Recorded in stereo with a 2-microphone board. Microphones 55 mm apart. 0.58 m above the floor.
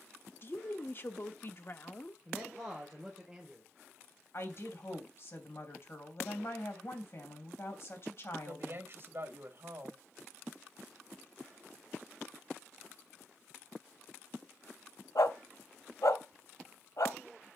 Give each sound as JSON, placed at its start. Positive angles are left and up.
{"t": 0.4, "sound": "a woman speaking", "side_deg": 40, "distance_m": 0.9}
{"t": 2.2, "sound": "a man speaking", "side_deg": 0, "distance_m": 3.0}
{"t": 4.3, "sound": "a woman speaking", "side_deg": 50, "distance_m": 3.0}
{"t": 8.4, "sound": "a woman speaking", "side_deg": -50, "distance_m": 2.0}
{"t": 15.2, "sound": "a dog barking", "side_deg": 80, "distance_m": 0.9}